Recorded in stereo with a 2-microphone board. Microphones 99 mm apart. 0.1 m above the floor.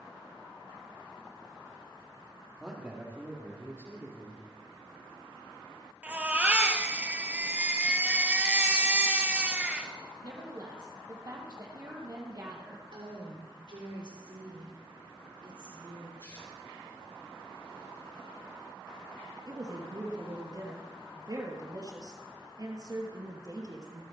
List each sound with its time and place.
2.6 s a man speaking: 10° right (ahead or behind), 3.5 m; by 4.5 s 30° right (ahead or behind), 4.5 m
6.0 s a baby crying: 15° right (ahead or behind), 1.4 m
10.2 s a woman speaking: 45° right (ahead or behind), 3 m
12.9 s a woman speaking: 60° right (ahead or behind), 6.5 m
16.2 s tearing paper: 45° left (ahead or behind), 2.5 m
19.5 s a woman speaking: 40° right (ahead or behind), 2.5 m